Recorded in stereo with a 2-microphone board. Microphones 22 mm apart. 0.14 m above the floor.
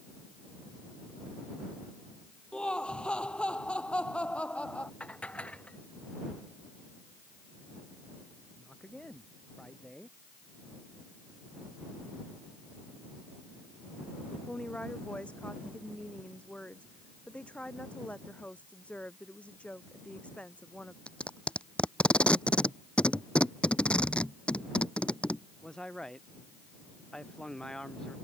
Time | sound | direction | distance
2.5 | laughter | 50° left (ahead or behind) | ?
5.0 | dishes clattering | 75° left (ahead or behind) | ?
8.6 | a man speaking | 50° left (ahead or behind) | ?
14.5 | a woman speaking | 75° left (ahead or behind) | ?
21.1 | tape being pulled | 60° left (ahead or behind) | ?
25.6 | a man speaking | 35° left (ahead or behind) | ?